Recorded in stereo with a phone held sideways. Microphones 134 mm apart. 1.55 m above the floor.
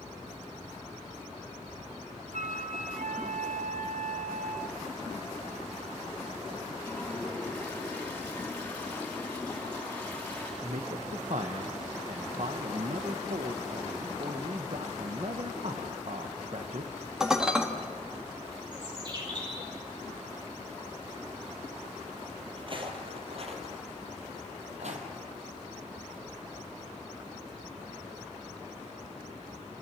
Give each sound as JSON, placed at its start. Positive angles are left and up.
{"t": 2.3, "sound": "a flute", "side_deg": -70, "distance_m": 0.8}
{"t": 6.8, "sound": "a toilet flushing", "side_deg": 10, "distance_m": 4.5}
{"t": 10.6, "sound": "a man speaking", "side_deg": -60, "distance_m": 1.1}
{"t": 17.2, "sound": "dishes clattering", "side_deg": -5, "distance_m": 1.5}
{"t": 18.7, "sound": "a bird", "side_deg": -35, "distance_m": 3.5}
{"t": 22.6, "sound": "footsteps", "side_deg": -40, "distance_m": 2.5}